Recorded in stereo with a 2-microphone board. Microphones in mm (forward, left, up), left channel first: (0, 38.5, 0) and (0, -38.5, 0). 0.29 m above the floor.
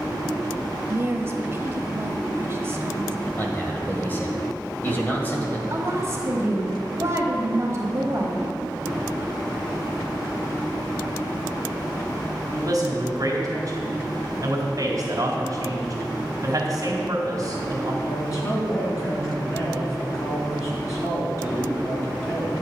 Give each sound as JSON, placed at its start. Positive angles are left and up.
{"t": 0.9, "sound": "a woman speaking", "side_deg": -30, "distance_m": 1.1}
{"t": 3.4, "sound": "a man speaking", "side_deg": 25, "distance_m": 1.7}
{"t": 5.7, "sound": "a woman speaking", "side_deg": -35, "distance_m": 1.6}
{"t": 12.6, "sound": "a man speaking", "side_deg": -50, "distance_m": 2.0}
{"t": 18.0, "sound": "a man speaking", "side_deg": 45, "distance_m": 3.5}